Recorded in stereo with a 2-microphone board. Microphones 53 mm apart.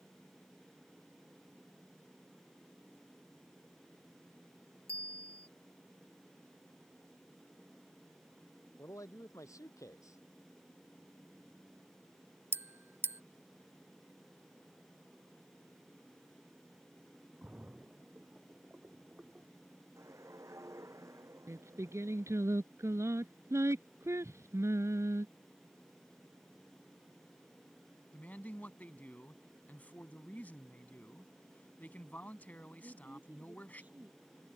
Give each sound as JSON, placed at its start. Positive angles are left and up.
{"t": 4.9, "sound": "a bicycle bell", "side_deg": -65}
{"t": 8.8, "sound": "a man speaking", "side_deg": 80}
{"t": 12.5, "sound": "a bell", "side_deg": -45}
{"t": 17.4, "sound": "a splash", "side_deg": -20}
{"t": 20.0, "sound": "a whoosh", "side_deg": -70}
{"t": 21.5, "sound": "singing", "side_deg": -65}
{"t": 28.1, "sound": "a man speaking", "side_deg": 30}
{"t": 32.8, "sound": "a woman speaking", "side_deg": -30}